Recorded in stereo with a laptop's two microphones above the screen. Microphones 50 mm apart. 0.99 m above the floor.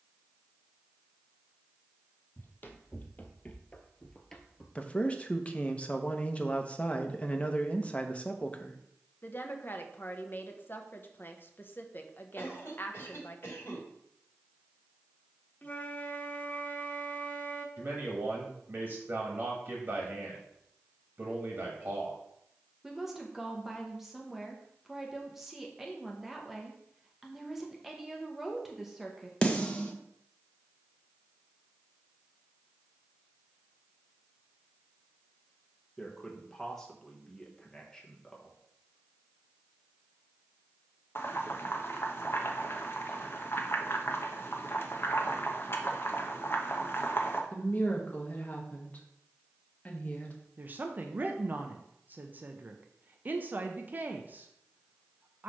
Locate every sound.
2.4 s running footsteps: 40° left (ahead or behind), 1.7 m; by 4.7 s centre (ahead or behind), 1.1 m
4.8 s a man speaking: 25° left (ahead or behind), 0.9 m
9.2 s a woman speaking: 40° left (ahead or behind), 0.9 m
12.4 s a cough: 50° left (ahead or behind), 3 m
15.6 s a flute: 35° left (ahead or behind), 0.8 m
17.8 s a man speaking: 40° right (ahead or behind), 1.4 m
22.8 s a woman speaking: 5° right (ahead or behind), 0.7 m
29.4 s a snare drum: 20° left (ahead or behind), 0.8 m
36.0 s a man speaking: 10° left (ahead or behind), 1.1 m
41.1 s boiling: 50° left (ahead or behind), 0.8 m
47.5 s a woman speaking: 30° left (ahead or behind), 1.3 m
50.6 s a woman speaking: 35° right (ahead or behind), 0.7 m